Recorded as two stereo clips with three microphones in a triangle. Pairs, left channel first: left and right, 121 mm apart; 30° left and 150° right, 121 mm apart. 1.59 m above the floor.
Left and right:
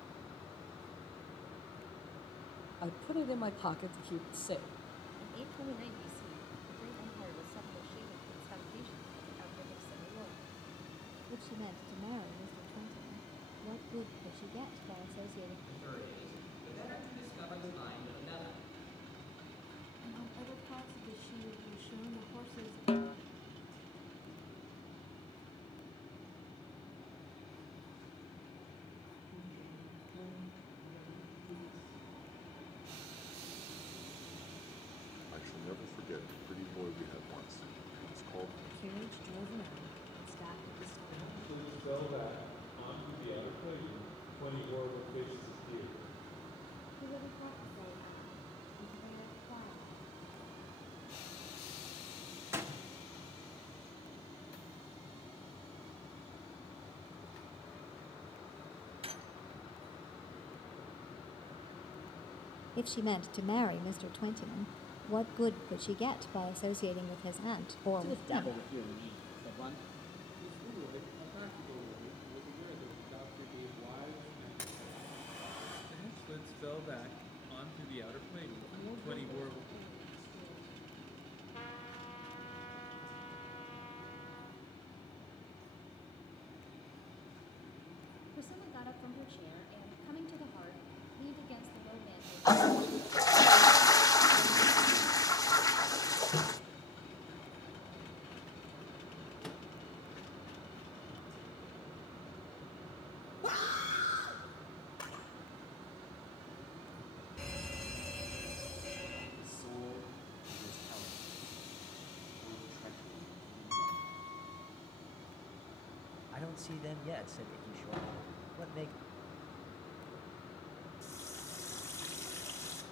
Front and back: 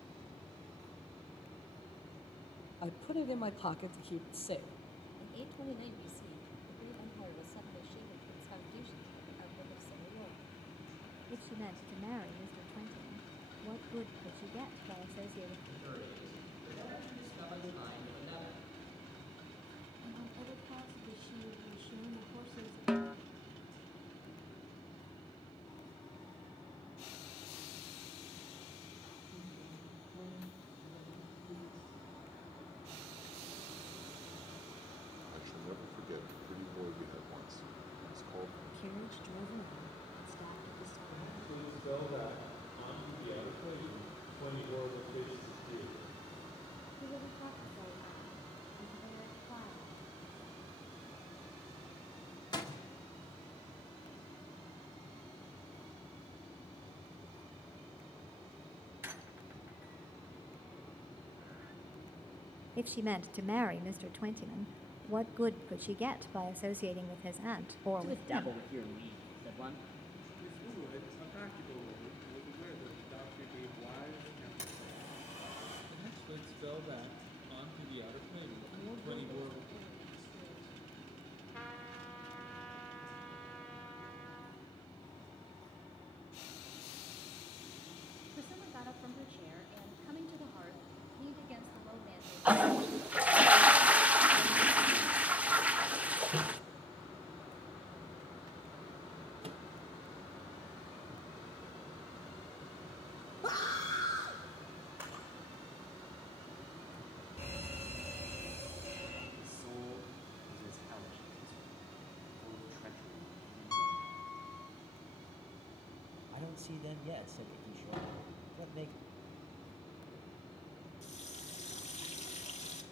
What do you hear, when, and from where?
2.8 s a man speaking: 55° left, 0.9 m
5.2 s a woman speaking: 10° right, 2 m
11.3 s a woman speaking: 85° right, 0.5 m
15.7 s a man speaking: 150° left, 9 m
20.0 s a woman speaking: 160° left, 2.5 m
22.9 s a snare drum: 125° left, 0.7 m
29.3 s a man speaking: 80° left, 5 m
35.3 s a man speaking: 155° left, 1.4 m
38.7 s a woman speaking: 20° left, 3 m
41.1 s a man speaking: 65° left, 5.5 m
47.0 s a woman speaking: 90° left, 3.5 m
52.5 s a door slam: 25° right, 2 m
59.0 s a squeak: 80° right, 1.1 m
62.8 s a woman speaking: 135° left, 0.8 m
68.0 s a man speaking: 130° left, 1.6 m
70.4 s a man speaking: 40° right, 5 m
74.6 s a blender: 20° left, 10 m
75.9 s a man speaking: 165° left, 2.5 m
78.6 s a woman speaking: 120° left, 3 m
81.5 s a trumpet: 110° left, 4.5 m
88.4 s a woman speaking: 130° left, 2.5 m
92.5 s a toilet flushing: 140° left, 0.6 m
99.4 s a microwave: 175° left, 0.9 m
103.4 s a scream: 85° left, 3 m
105.0 s a camera shutter: 140° left, 8.5 m
107.4 s an alarm: straight ahead, 5.5 m
109.4 s a man speaking: 135° left, 3.5 m
113.7 s a piano: 25° right, 2 m
116.3 s a man speaking: 175° right, 1.2 m
117.9 s a door slam: 60° left, 9 m
121.0 s a running tap: 25° left, 2 m